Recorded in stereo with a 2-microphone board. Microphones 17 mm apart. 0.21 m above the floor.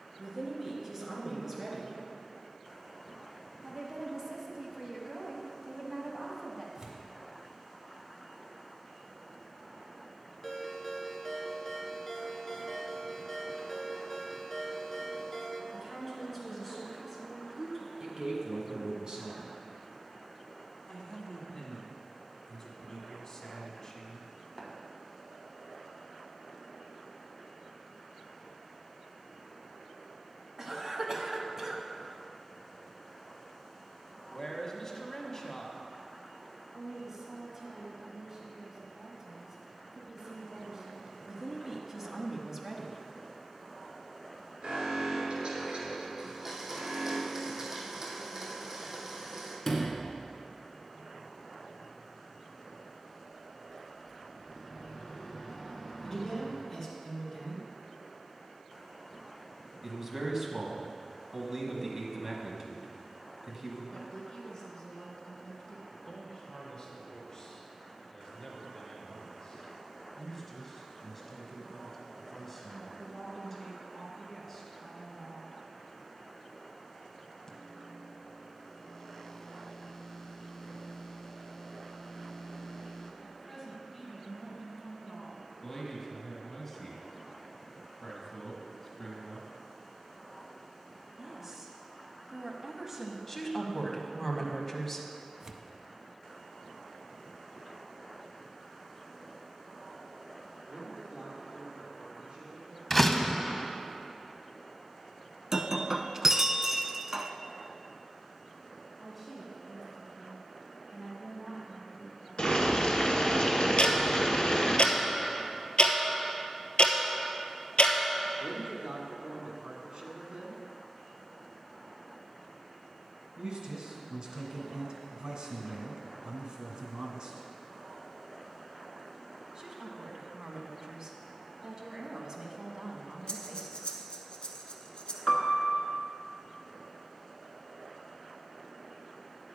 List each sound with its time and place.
0.2 s a woman speaking: 10° right (ahead or behind), 2.5 m
3.6 s a woman speaking: 20° right (ahead or behind), 1.4 m
6.8 s tearing paper: 35° right (ahead or behind), 1.5 m
10.4 s a ringtone: 20° left (ahead or behind), 1.4 m
15.7 s a woman speaking: centre (ahead or behind), 3 m
18.0 s a man speaking: 45° right (ahead or behind), 2.5 m
20.9 s a man speaking: 30° left (ahead or behind), 1.6 m
24.6 s tapping: 15° right (ahead or behind), 1.3 m
30.6 s a cough: 20° right (ahead or behind), 1.1 m
34.3 s a man speaking: 25° left (ahead or behind), 1.3 m
36.7 s a woman speaking: 20° right (ahead or behind), 1.5 m
41.2 s a woman speaking: 15° right (ahead or behind), 1.0 m
44.6 s an alarm: 60° right (ahead or behind), 3 m
46.2 s a blender: 20° right (ahead or behind), 2 m
49.6 s a sliding door: 20° left (ahead or behind), 2 m
56.0 s a man speaking: 20° left (ahead or behind), 2.5 m
59.8 s a man speaking: 15° right (ahead or behind), 1.5 m
63.9 s a woman speaking: 50° left (ahead or behind), 2.5 m
65.9 s a man speaking: 40° left (ahead or behind), 2.5 m
70.2 s a man speaking: 15° left (ahead or behind), 1.0 m
73.0 s a woman speaking: 15° left (ahead or behind), 2.5 m
77.5 s a microwave: 30° left (ahead or behind), 1.2 m
83.2 s a woman speaking: 5° left (ahead or behind), 1.9 m
85.6 s a man speaking: 10° left (ahead or behind), 1.8 m
91.2 s a woman speaking: 15° right (ahead or behind), 1.0 m
93.3 s a woman speaking: 20° left (ahead or behind), 1.1 m
95.4 s tearing paper: 35° right (ahead or behind), 0.5 m
100.7 s a man speaking: 60° right (ahead or behind), 3 m
102.9 s a door slam: 10° left (ahead or behind), 0.7 m
105.5 s breaking glass: 20° right (ahead or behind), 0.5 m
109.0 s a woman speaking: centre (ahead or behind), 1.5 m
112.4 s boiling: 65° left (ahead or behind), 1.6 m
113.8 s ticking: 75° left (ahead or behind), 0.9 m
118.4 s a man speaking: 55° right (ahead or behind), 1.6 m
123.4 s a man speaking: 50° right (ahead or behind), 2 m
129.6 s a woman speaking: 35° right (ahead or behind), 1.2 m
133.3 s breathing: 70° left (ahead or behind), 0.8 m
135.3 s a piano: 50° left (ahead or behind), 1.3 m